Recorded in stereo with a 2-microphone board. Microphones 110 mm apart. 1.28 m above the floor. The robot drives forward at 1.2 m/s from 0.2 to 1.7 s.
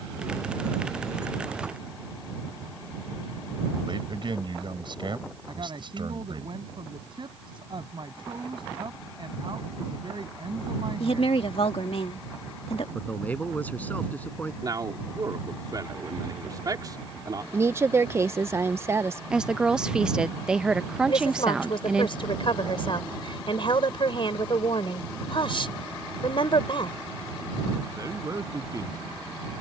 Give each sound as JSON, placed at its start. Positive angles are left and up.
{"t": 3.9, "sound": "a man speaking", "side_deg": -50}
{"t": 5.5, "sound": "a woman speaking", "side_deg": -50}
{"t": 11.0, "sound": "a woman speaking", "side_deg": 65}
{"t": 12.9, "sound": "a man speaking", "side_deg": 15}
{"t": 14.6, "sound": "a man speaking", "side_deg": -40}
{"t": 17.5, "sound": "a woman speaking", "side_deg": -25}
{"t": 19.3, "sound": "a woman speaking", "side_deg": -10}
{"t": 21.1, "sound": "a woman speaking", "side_deg": 55}
{"t": 28.0, "sound": "a man speaking", "side_deg": -35}